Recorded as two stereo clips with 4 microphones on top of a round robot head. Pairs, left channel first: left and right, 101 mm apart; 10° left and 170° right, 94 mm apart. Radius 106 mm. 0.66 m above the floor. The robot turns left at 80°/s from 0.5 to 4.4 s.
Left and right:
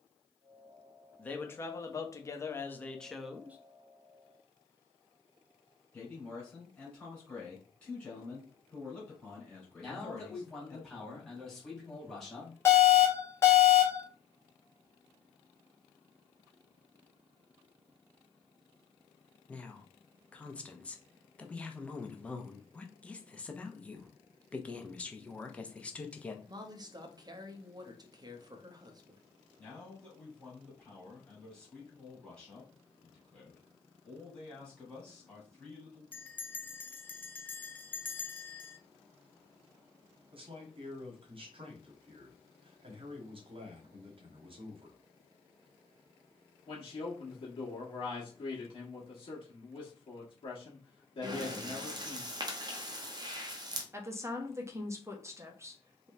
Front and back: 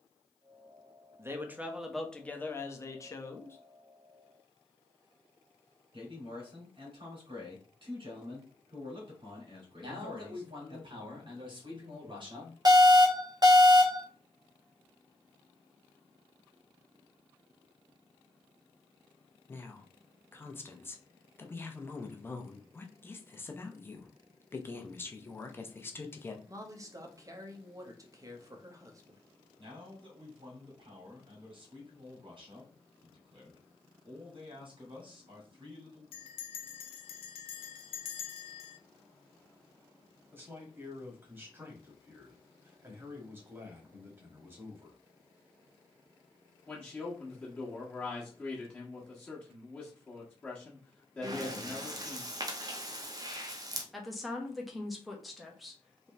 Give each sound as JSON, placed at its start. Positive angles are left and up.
{"t": 1.2, "sound": "a man speaking", "azimuth_deg": 160, "distance_m": 0.8}
{"t": 5.9, "sound": "a man speaking", "azimuth_deg": 165, "distance_m": 2.0}
{"t": 9.8, "sound": "a man speaking", "azimuth_deg": 175, "distance_m": 2.0}
{"t": 12.7, "sound": "an alarm", "azimuth_deg": 150, "distance_m": 1.2}
{"t": 19.5, "sound": "a woman speaking", "azimuth_deg": 30, "distance_m": 0.8}
{"t": 26.4, "sound": "a woman speaking", "azimuth_deg": -125, "distance_m": 0.8}
{"t": 29.6, "sound": "a man speaking", "azimuth_deg": 170, "distance_m": 2.0}
{"t": 36.1, "sound": "a bell", "azimuth_deg": 20, "distance_m": 0.6}
{"t": 40.3, "sound": "a man speaking", "azimuth_deg": -105, "distance_m": 1.3}
{"t": 46.7, "sound": "a man speaking", "azimuth_deg": 80, "distance_m": 1.4}
{"t": 51.2, "sound": "breathing", "azimuth_deg": -130, "distance_m": 0.7}
{"t": 53.9, "sound": "a woman speaking", "azimuth_deg": -85, "distance_m": 0.9}